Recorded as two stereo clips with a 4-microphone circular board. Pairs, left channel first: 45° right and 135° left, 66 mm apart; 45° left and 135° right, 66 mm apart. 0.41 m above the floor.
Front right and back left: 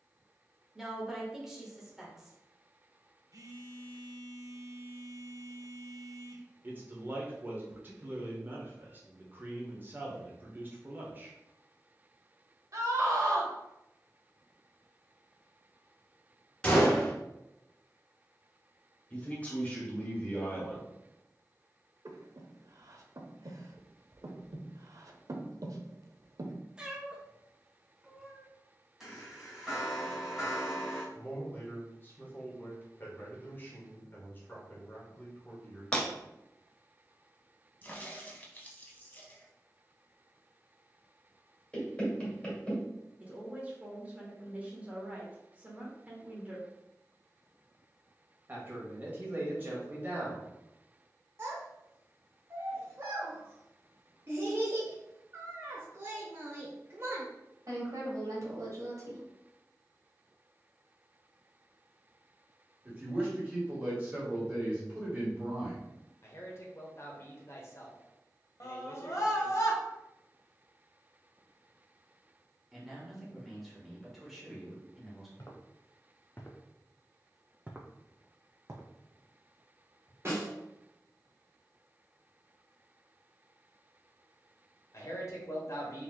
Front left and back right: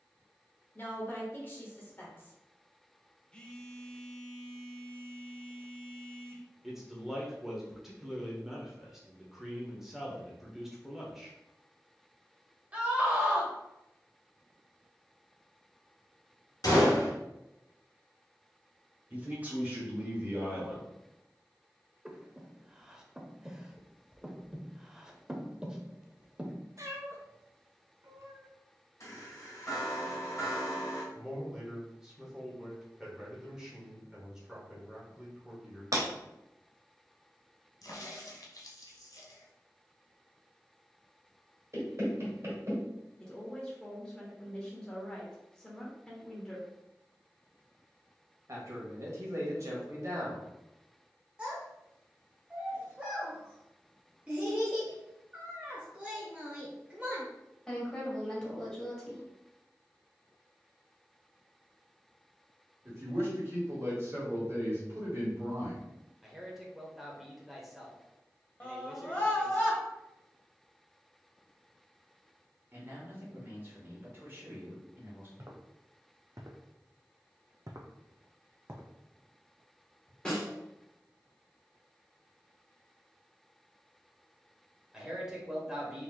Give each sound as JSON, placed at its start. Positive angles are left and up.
{"t": 0.8, "sound": "a woman speaking", "azimuth_deg": 55, "distance_m": 1.2}
{"t": 3.3, "sound": "a phone buzzing", "azimuth_deg": 120, "distance_m": 0.6}
{"t": 6.6, "sound": "a man speaking", "azimuth_deg": 145, "distance_m": 1.0}
{"t": 12.7, "sound": "a scream", "azimuth_deg": 160, "distance_m": 1.4}
{"t": 16.6, "sound": "a gunshot", "azimuth_deg": 30, "distance_m": 1.6}
{"t": 19.1, "sound": "a man speaking", "azimuth_deg": -90, "distance_m": 1.4}
{"t": 22.1, "sound": "breathing", "azimuth_deg": 145, "distance_m": 0.5}
{"t": 26.8, "sound": "a cat meowing", "azimuth_deg": -150, "distance_m": 0.7}
{"t": 29.0, "sound": "a chime", "azimuth_deg": 50, "distance_m": 1.8}
{"t": 31.1, "sound": "a man speaking", "azimuth_deg": -60, "distance_m": 1.2}
{"t": 35.9, "sound": "breaking glass", "azimuth_deg": -120, "distance_m": 1.0}
{"t": 37.8, "sound": "a crack", "azimuth_deg": 20, "distance_m": 0.8}
{"t": 41.7, "sound": "knocking", "azimuth_deg": -115, "distance_m": 1.6}
{"t": 43.2, "sound": "a woman speaking", "azimuth_deg": 105, "distance_m": 1.0}
{"t": 48.5, "sound": "a man speaking", "azimuth_deg": -165, "distance_m": 1.4}
{"t": 51.4, "sound": "a child speaking", "azimuth_deg": 165, "distance_m": 1.0}
{"t": 57.7, "sound": "a woman speaking", "azimuth_deg": 125, "distance_m": 1.9}
{"t": 62.9, "sound": "a man speaking", "azimuth_deg": -170, "distance_m": 2.0}
{"t": 66.2, "sound": "a man speaking", "azimuth_deg": -50, "distance_m": 1.0}
{"t": 68.6, "sound": "a scream", "azimuth_deg": -20, "distance_m": 1.5}
{"t": 72.7, "sound": "a man speaking", "azimuth_deg": -135, "distance_m": 1.4}
{"t": 75.4, "sound": "footsteps", "azimuth_deg": -85, "distance_m": 1.4}
{"t": 80.2, "sound": "a snare drum", "azimuth_deg": 120, "distance_m": 1.7}
{"t": 84.9, "sound": "a man speaking", "azimuth_deg": -55, "distance_m": 1.3}